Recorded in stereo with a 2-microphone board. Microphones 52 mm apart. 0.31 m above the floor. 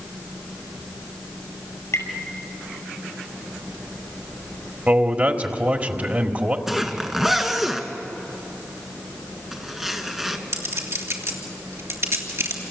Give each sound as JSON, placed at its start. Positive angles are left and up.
{"t": 1.9, "sound": "tapping", "side_deg": 75, "distance_m": 5.5}
{"t": 4.9, "sound": "a man speaking", "side_deg": -35, "distance_m": 1.8}
{"t": 6.7, "sound": "a zipper", "side_deg": -10, "distance_m": 1.7}
{"t": 10.5, "sound": "a clink", "side_deg": -65, "distance_m": 3.0}